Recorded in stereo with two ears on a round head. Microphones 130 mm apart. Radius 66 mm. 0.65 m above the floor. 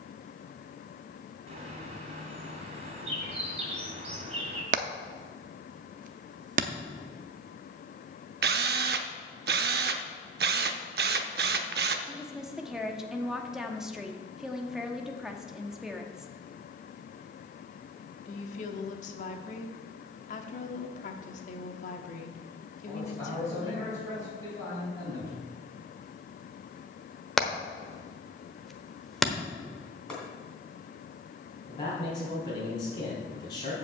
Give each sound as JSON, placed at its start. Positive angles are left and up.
{"t": 1.5, "sound": "a bird", "side_deg": -45, "distance_m": 2.5}
{"t": 4.7, "sound": "hammering", "side_deg": -55, "distance_m": 0.7}
{"t": 8.4, "sound": "a drill", "side_deg": -75, "distance_m": 0.7}
{"t": 12.1, "sound": "a woman speaking", "side_deg": -5, "distance_m": 0.9}
{"t": 18.2, "sound": "a woman speaking", "side_deg": 50, "distance_m": 1.1}
{"t": 22.9, "sound": "a man speaking", "side_deg": 20, "distance_m": 4.0}
{"t": 27.4, "sound": "hammering", "side_deg": 0, "distance_m": 1.0}
{"t": 30.1, "sound": "chopping", "side_deg": 5, "distance_m": 3.0}
{"t": 31.7, "sound": "a man speaking", "side_deg": 30, "distance_m": 3.5}